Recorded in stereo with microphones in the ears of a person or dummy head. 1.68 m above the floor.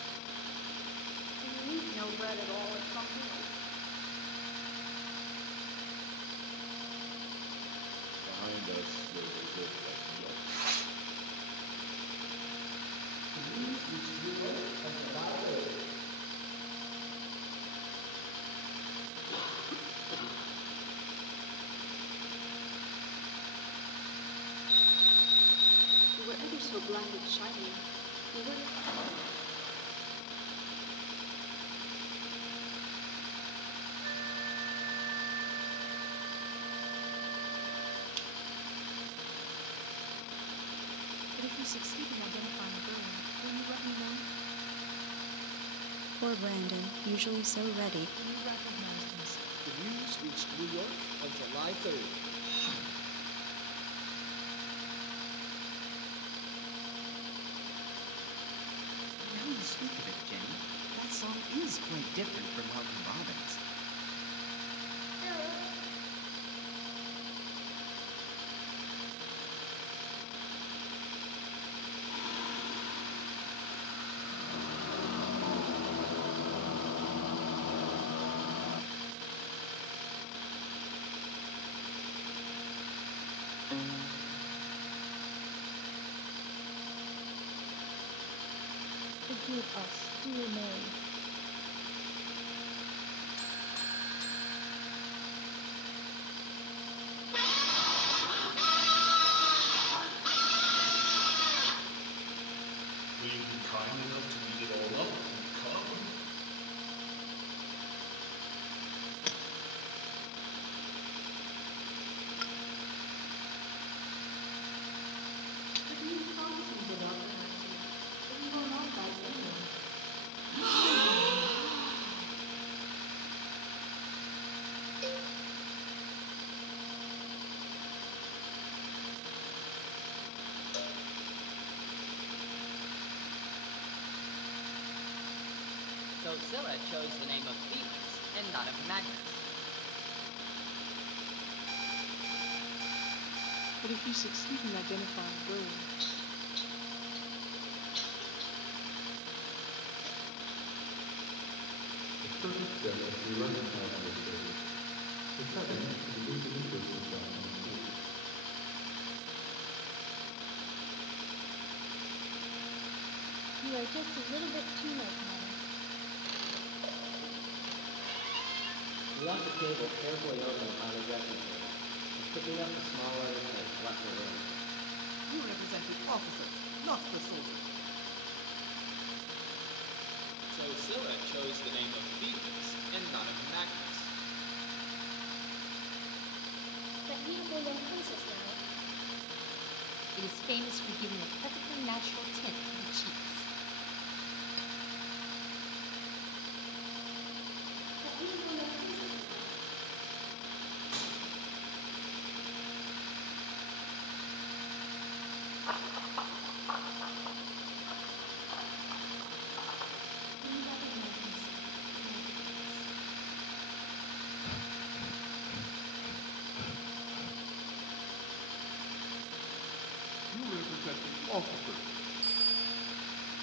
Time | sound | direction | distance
1.4 | a woman speaking | 10° left (ahead or behind) | 3.5 m
8.3 | a man speaking | 55° right (ahead or behind) | 1.3 m
10.5 | tearing paper | 50° right (ahead or behind) | 1.0 m
13.3 | a man speaking | 80° right | 8 m
19.3 | a cough | 25° left (ahead or behind) | 2.5 m
24.7 | a fire alarm | 10° left (ahead or behind) | 6.5 m
26.2 | a woman speaking | 40° right (ahead or behind) | 4.5 m
28.7 | a splash | 10° left (ahead or behind) | 3 m
34.0 | a flute | 30° right (ahead or behind) | 1.1 m
38.2 | a snare drum | 70° right (ahead or behind) | 0.5 m
41.4 | a woman speaking | 70° right (ahead or behind) | 0.6 m
46.2 | a woman speaking | 80° right | 0.5 m
48.2 | a woman speaking | 70° right (ahead or behind) | 1.3 m
49.6 | a man speaking | 55° right (ahead or behind) | 1.2 m
52.4 | a thud | 5° left (ahead or behind) | 3.5 m
59.2 | a man speaking | 50° right (ahead or behind) | 0.8 m
65.2 | a child speaking | 15° right (ahead or behind) | 3.5 m
72.1 | singing | 85° left | 0.7 m
83.7 | a guitar | 5° right (ahead or behind) | 1.0 m
89.3 | a woman speaking | 20° right (ahead or behind) | 0.8 m
93.4 | a buzzer | 20° right (ahead or behind) | 2.5 m
97.3 | a scream | 5° left (ahead or behind) | 4.5 m
103.2 | a man speaking | 40° right (ahead or behind) | 7.5 m
109.3 | a clink | 10° left (ahead or behind) | 0.8 m
115.9 | a woman speaking | 35° right (ahead or behind) | 4 m
120.5 | a gasp | 75° right (ahead or behind) | 1.4 m
125.0 | a cowbell | 45° right (ahead or behind) | 2.5 m
130.7 | a cowbell | 60° left (ahead or behind) | 0.6 m
136.2 | a man speaking | 10° right (ahead or behind) | 1.6 m
141.7 | an alarm clock | 30° right (ahead or behind) | 1.7 m
143.8 | a woman speaking | 45° left (ahead or behind) | 0.7 m
146.0 | a cough | 5° right (ahead or behind) | 4 m
152.2 | a man speaking | 5° right (ahead or behind) | 5.5 m
163.6 | a woman speaking | 25° right (ahead or behind) | 1.1 m
166.2 | a squeak | 60° right (ahead or behind) | 2.5 m
169.2 | a man speaking | 20° right (ahead or behind) | 3.5 m
175.3 | a man speaking | 80° right | 1.5 m
180.5 | a man speaking | 65° right (ahead or behind) | 3 m
187.1 | a woman speaking | 55° right (ahead or behind) | 4 m
190.2 | a woman speaking | 25° left (ahead or behind) | 1.2 m
194.6 | a clink | 10° right (ahead or behind) | 1.7 m
198.0 | a woman speaking | 70° right (ahead or behind) | 5 m
200.9 | a gunshot | 65° right (ahead or behind) | 4.5 m
205.7 | running footsteps | 5° right (ahead or behind) | 4.5 m
210.4 | a woman speaking | 85° right | 3 m
214.4 | breathing | 35° left (ahead or behind) | 0.7 m
220.3 | a man speaking | 5° right (ahead or behind) | 2 m
222.2 | a bicycle bell | 60° right (ahead or behind) | 2.5 m